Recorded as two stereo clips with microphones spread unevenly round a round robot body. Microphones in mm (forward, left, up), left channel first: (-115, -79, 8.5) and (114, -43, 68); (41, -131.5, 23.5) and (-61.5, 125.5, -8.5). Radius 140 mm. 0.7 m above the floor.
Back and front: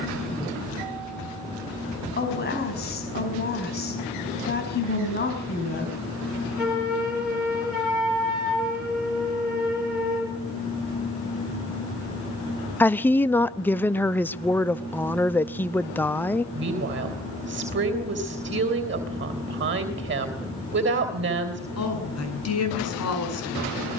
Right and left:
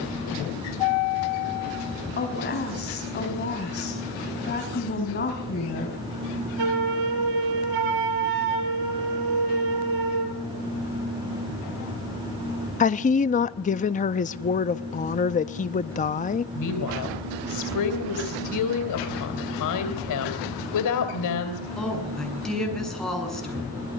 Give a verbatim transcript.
Alas, alas, that will not live. Had he not given her his word of honor that he would die? Meanwhile, spring was stealing upon Pine Camp without Nan's... Oh, my dear Miss Halston,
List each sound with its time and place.
2.1 s a woman speaking: 125° right, 5.5 m
6.6 s a flute: 95° left, 7 m
12.8 s a woman speaking: 125° right, 0.9 m
16.6 s a woman speaking: 35° right, 3 m
21.8 s a woman speaking: 155° right, 8.5 m